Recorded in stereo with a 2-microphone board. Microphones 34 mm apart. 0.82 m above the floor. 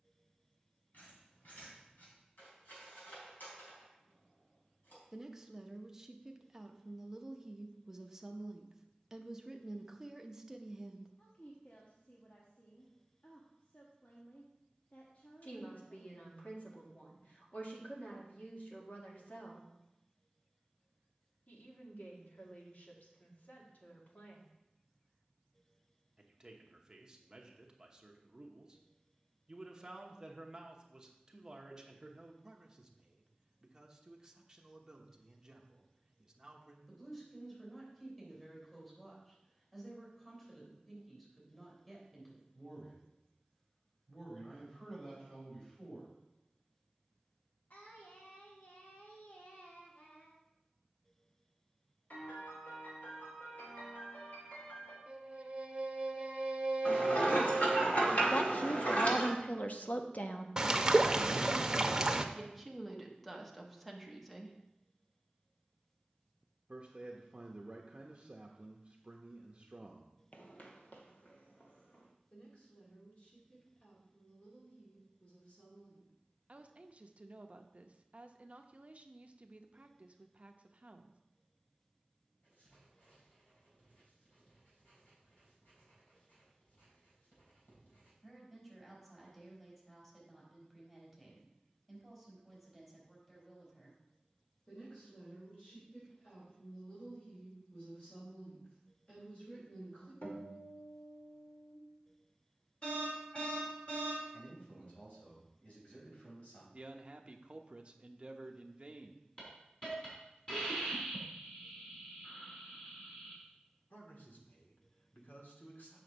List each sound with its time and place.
0.9 s a squeak: 65° left (ahead or behind), 3 m
2.4 s cutlery clinking: 75° left (ahead or behind), 4 m
5.1 s a woman speaking: 15° right (ahead or behind), 0.8 m
11.2 s a woman speaking: 60° left (ahead or behind), 1.1 m
15.4 s a woman speaking: 55° left (ahead or behind), 1.8 m
21.5 s a woman speaking: 65° left (ahead or behind), 1.7 m
26.2 s a man speaking: 20° right (ahead or behind), 1.0 m
32.4 s a man speaking: 15° right (ahead or behind), 1.0 m
36.9 s a woman speaking: 10° left (ahead or behind), 3 m
42.5 s a man speaking: 30° left (ahead or behind), 5 m
47.7 s singing: 65° left (ahead or behind), 1.9 m
52.1 s a piano: 70° left (ahead or behind), 3.5 m
55.1 s a violin: 45° right (ahead or behind), 0.8 m
56.9 s dishes clattering: 60° left (ahead or behind), 1.5 m
58.3 s a woman speaking: 60° left (ahead or behind), 0.8 m
60.6 s a bird: 20° right (ahead or behind), 0.5 m
62.4 s a woman speaking: 5° left (ahead or behind), 1.0 m
66.7 s a man speaking: 30° right (ahead or behind), 0.8 m
70.3 s footsteps: 50° left (ahead or behind), 1.2 m; by 72.1 s 75° left (ahead or behind), 3.5 m
72.3 s a woman speaking: 45° left (ahead or behind), 2.5 m
76.5 s a woman speaking: 40° right (ahead or behind), 0.6 m
82.4 s writing: 85° left, 3.5 m
88.2 s a woman speaking: 10° left (ahead or behind), 4 m
94.7 s a woman speaking: 40° left (ahead or behind), 4.5 m
100.2 s a guitar: 60° left (ahead or behind), 2.5 m
102.8 s an alarm: 35° left (ahead or behind), 3 m
104.3 s a man speaking: 45° left (ahead or behind), 3.5 m
106.7 s a man speaking: 35° right (ahead or behind), 0.7 m
109.4 s a hiss: 35° left (ahead or behind), 4 m
113.9 s a man speaking: 70° left (ahead or behind), 1.9 m